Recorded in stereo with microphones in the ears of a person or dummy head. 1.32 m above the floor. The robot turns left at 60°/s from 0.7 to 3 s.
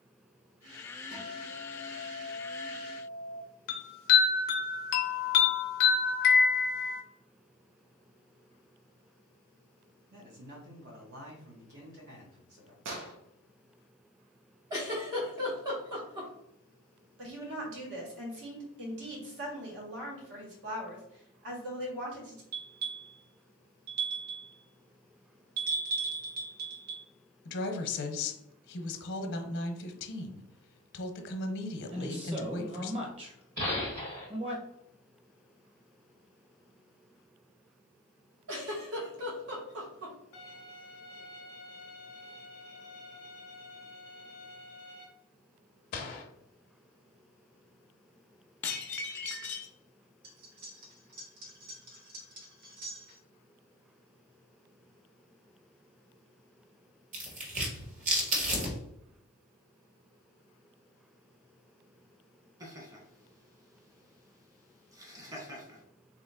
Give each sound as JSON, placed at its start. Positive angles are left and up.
{"t": 1.1, "sound": "a guitar", "azimuth_deg": 25, "distance_m": 1.8}
{"t": 3.7, "sound": "a chime", "side_deg": 60, "distance_m": 0.6}
{"t": 10.1, "sound": "a man speaking", "side_deg": -50, "distance_m": 1.4}
{"t": 12.8, "sound": "an explosion", "side_deg": -60, "distance_m": 0.7}
{"t": 14.7, "sound": "a giggle", "side_deg": -20, "distance_m": 0.9}
{"t": 17.2, "sound": "a woman speaking", "side_deg": -70, "distance_m": 1.8}
{"t": 22.5, "sound": "a bell", "side_deg": -50, "distance_m": 0.9}
{"t": 27.4, "sound": "a woman speaking", "side_deg": 60, "distance_m": 0.9}
{"t": 31.9, "sound": "a man speaking", "side_deg": -35, "distance_m": 1.3}
{"t": 33.6, "sound": "a gunshot", "side_deg": -45, "distance_m": 1.9}
{"t": 38.5, "sound": "a giggle", "side_deg": -65, "distance_m": 1.1}
{"t": 40.3, "sound": "a violin", "side_deg": 15, "distance_m": 1.0}
{"t": 45.9, "sound": "a gunshot", "side_deg": 40, "distance_m": 0.8}
{"t": 48.6, "sound": "dishes clattering", "side_deg": 10, "distance_m": 0.6}
{"t": 50.2, "sound": "cutlery clinking", "side_deg": -50, "distance_m": 0.9}
{"t": 57.1, "sound": "tearing paper", "side_deg": -40, "distance_m": 1.5}
{"t": 62.6, "sound": "laughter", "side_deg": -20, "distance_m": 1.3}